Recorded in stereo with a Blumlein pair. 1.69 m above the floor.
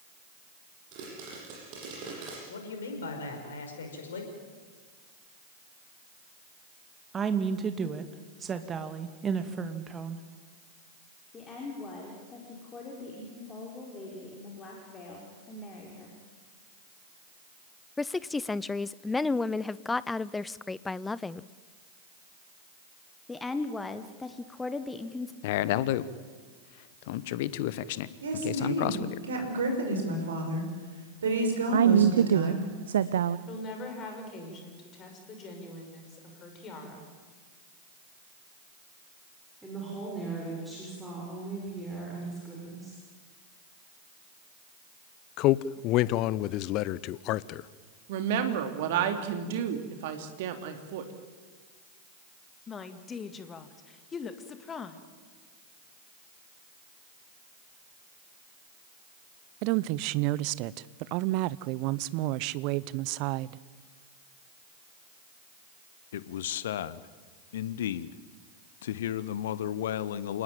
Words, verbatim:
What do you mean by that? I asked anxiously. I mean to do it, said Thali in a firm tone. The end was that he courted the inconsolable lady in the black veil and married her. For sixty centuries, men and women have got out of their scrape by loving. The end was that he courted the inconsolable... There, that'll do. Don't you be too affectionate, yes, in case I'm cross with you. Captain Griffin is my father, but he's gone. I mean to do it, said Thali. She'll never have occasion to test the genuineness of her tiara. In the whole narrative, she saw only Pierre and his goodness. Cope went on with his letter to Arthur. Remember what I can do if I stamp my foot. My dear Gerard, you look surprised. I don't think she noticed it, but automatically once more she waved him aside. It was sad, indeed, to hear the mother wailing aloud.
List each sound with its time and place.
0.9 s a pop: 40° right, 9 m
2.5 s a man speaking: 65° left, 5.5 m
7.1 s a woman speaking: 20° right, 2 m
11.3 s a woman speaking: 20° left, 5 m
18.0 s a woman speaking: 10° left, 0.7 m
23.3 s a woman speaking: 10° left, 1.4 m
25.4 s a man speaking: 50° left, 1.1 m
28.2 s a woman speaking: 70° right, 6 m
31.7 s a woman speaking: 65° right, 0.7 m
33.5 s a woman speaking: 30° left, 6.5 m
39.6 s a woman speaking: 5° right, 7 m
45.4 s a man speaking: 40° left, 0.7 m
48.1 s a woman speaking: 50° right, 3 m
52.7 s a woman speaking: 20° left, 2.0 m
59.6 s a woman speaking: 45° right, 0.7 m
66.1 s a man speaking: 60° left, 1.0 m